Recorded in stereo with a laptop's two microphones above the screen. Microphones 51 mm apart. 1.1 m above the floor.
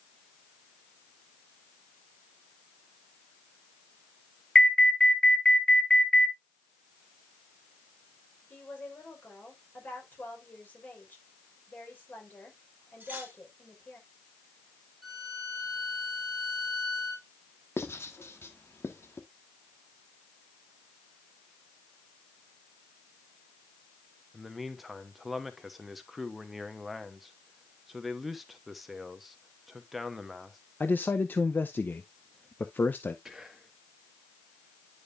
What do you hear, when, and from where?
4.5 s an alarm: 10° left (ahead or behind), 0.7 m
8.5 s a woman speaking: 35° left (ahead or behind), 5 m
13.0 s cutlery clinking: 35° right (ahead or behind), 2 m
15.0 s a violin: 10° left (ahead or behind), 6 m
17.8 s writing: 55° left (ahead or behind), 1.5 m
24.3 s a man speaking: centre (ahead or behind), 0.8 m
30.8 s a man speaking: 40° left (ahead or behind), 0.6 m
33.2 s whispering: 10° right (ahead or behind), 1.4 m